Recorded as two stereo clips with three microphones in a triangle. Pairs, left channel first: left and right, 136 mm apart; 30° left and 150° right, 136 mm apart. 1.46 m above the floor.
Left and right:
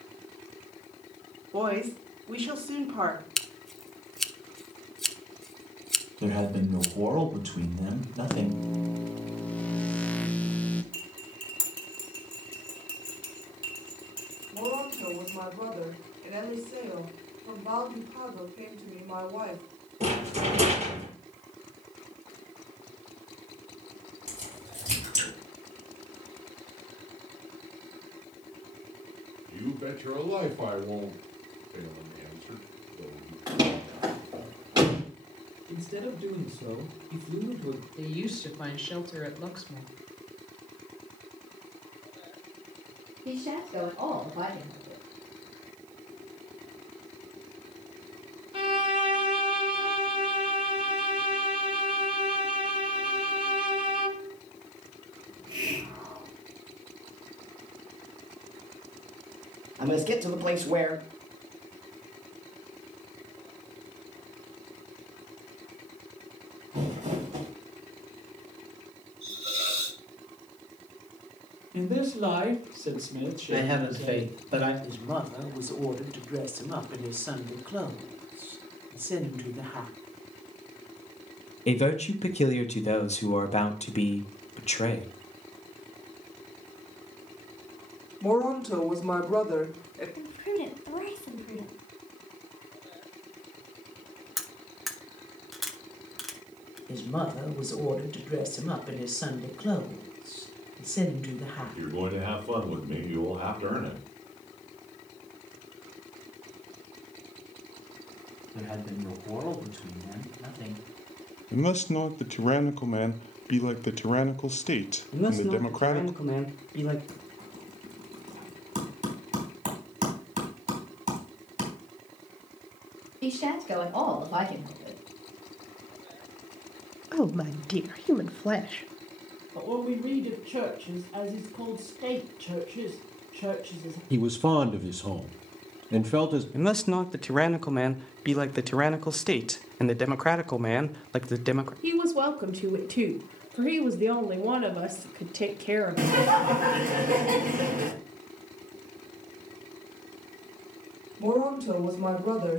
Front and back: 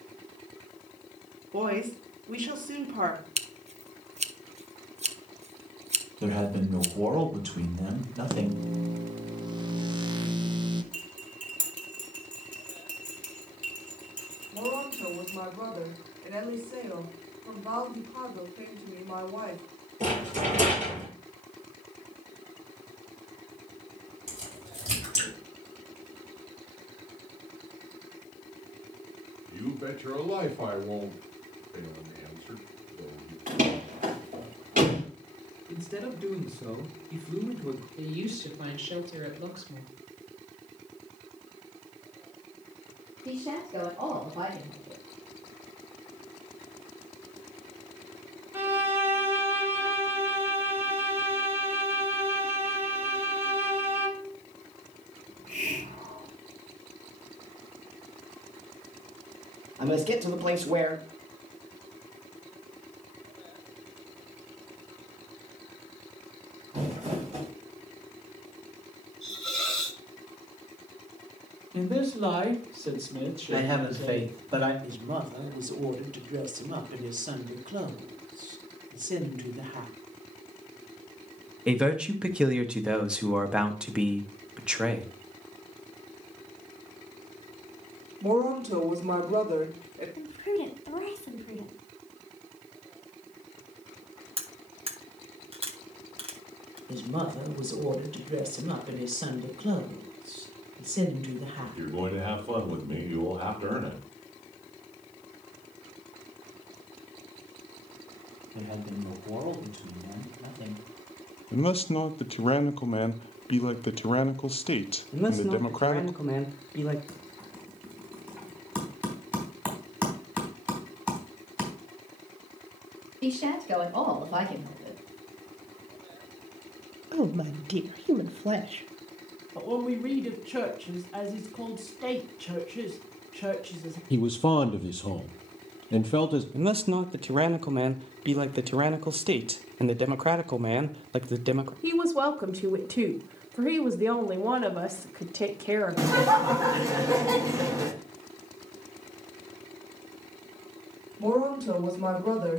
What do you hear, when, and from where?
1.5 s a woman speaking: 140° right, 1.8 m
3.4 s scissors: straight behind, 0.5 m
6.2 s a man speaking: 120° right, 5.5 m
8.3 s a microwave: 170° left, 0.7 m
10.9 s cutlery clinking: 140° right, 2.0 m
14.5 s a woman speaking: 100° right, 6 m
20.0 s a rattle: 120° right, 6.5 m
24.3 s a crack: 115° right, 7 m
29.5 s a man speaking: 100° right, 4.5 m
33.5 s a door slam: 145° right, 3 m
35.7 s a man speaking: 70° right, 4 m
38.0 s a woman speaking: 175° left, 3 m
43.2 s a woman speaking: 95° right, 2.5 m
48.5 s a violin: 85° right, 1.2 m
55.3 s a hiss: 145° right, 3 m
59.8 s a man speaking: 115° right, 2.5 m
66.7 s crumpling: 115° right, 5.5 m
69.2 s a hiss: 55° right, 1.6 m
71.7 s a man speaking: 110° right, 3 m
73.5 s a man speaking: 100° right, 3.5 m
74.8 s a woman speaking: 165° right, 1.7 m
81.7 s a man speaking: 125° left, 1.1 m
88.2 s a woman speaking: straight behind, 2.5 m
90.2 s a woman speaking: 65° left, 1.5 m
94.4 s cutlery clinking: straight behind, 1.0 m
96.9 s a woman speaking: 175° left, 4 m
101.6 s a man speaking: 110° right, 4 m
108.5 s a man speaking: straight behind, 3 m
111.5 s a man speaking: 65° left, 0.5 m
115.1 s a man speaking: 100° left, 1.0 m
117.1 s typing on a keyboard: 75° right, 3.5 m
123.2 s a woman speaking: 120° right, 6 m
127.1 s a woman speaking: 175° left, 0.6 m
129.6 s a woman speaking: 60° right, 1.9 m
134.1 s a man speaking: 25° right, 0.5 m
136.5 s a man speaking: 175° left, 0.5 m
141.8 s a woman speaking: 80° right, 1.2 m
146.0 s laughter: 80° right, 1.1 m
151.2 s a woman speaking: 90° right, 7 m